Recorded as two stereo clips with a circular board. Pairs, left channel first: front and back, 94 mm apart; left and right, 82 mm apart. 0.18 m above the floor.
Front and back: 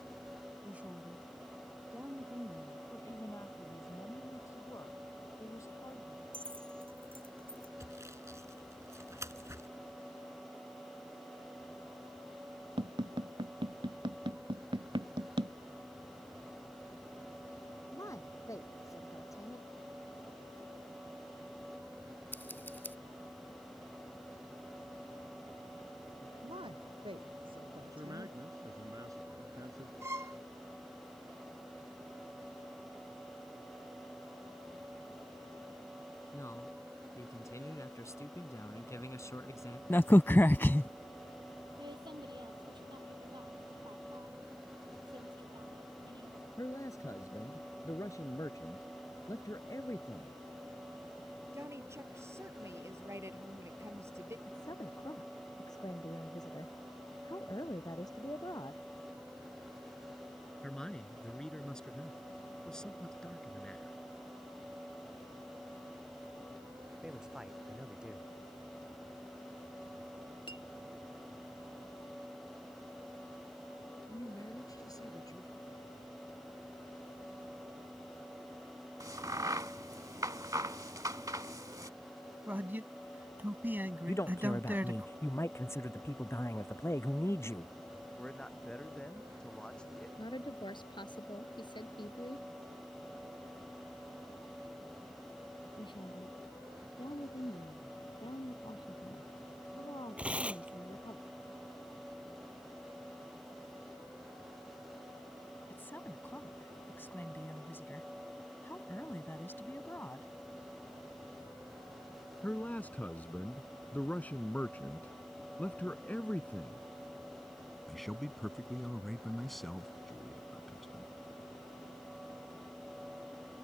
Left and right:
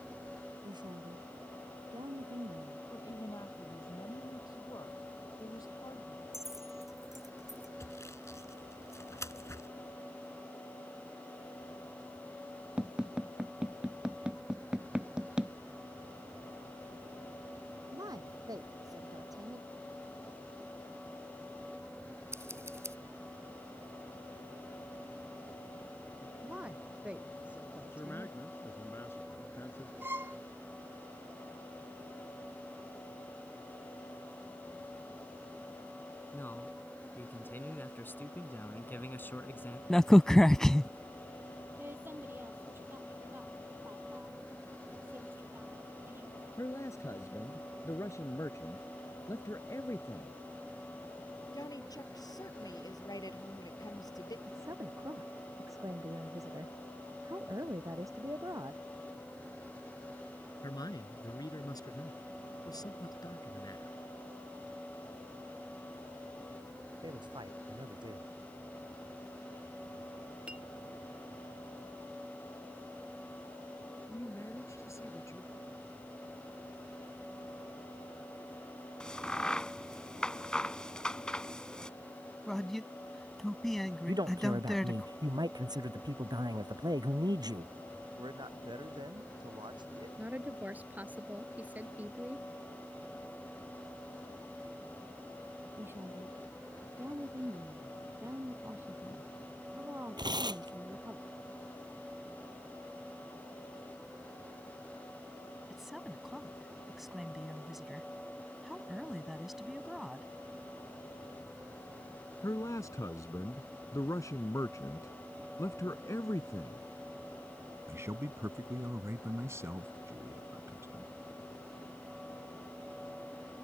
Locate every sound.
0.6 s a woman speaking: 105° right
2.9 s a woman speaking: 55° left
6.3 s keys jangling: 175° right
7.8 s sawing: 130° left
12.8 s tapping: 165° right
17.9 s a woman speaking: 55° right
22.3 s scissors: 55° right
26.4 s a woman speaking: 165° right
27.9 s a man speaking: 140° left
30.0 s a violin: 135° right
36.3 s a man speaking: 40° left
39.9 s a crack: 15° left
41.8 s a woman speaking: 150° right
46.6 s a man speaking: 50° left
51.5 s a woman speaking: 120° left
54.5 s a woman speaking: 45° right
60.6 s a man speaking: 80° left
67.0 s a man speaking: 100° right
70.5 s a clink: 15° right
74.1 s a woman speaking: 45° left
79.0 s a crack: 165° left
82.5 s a man speaking: 170° left
84.1 s a man speaking: 60° right
88.2 s a man speaking: 80° right
90.2 s a woman speaking: 20° right
95.8 s a woman speaking: 30° right
100.2 s tearing paper: 105° right
105.7 s a woman speaking: 5° right
112.4 s a man speaking: 65° left
117.9 s a man speaking: 85° right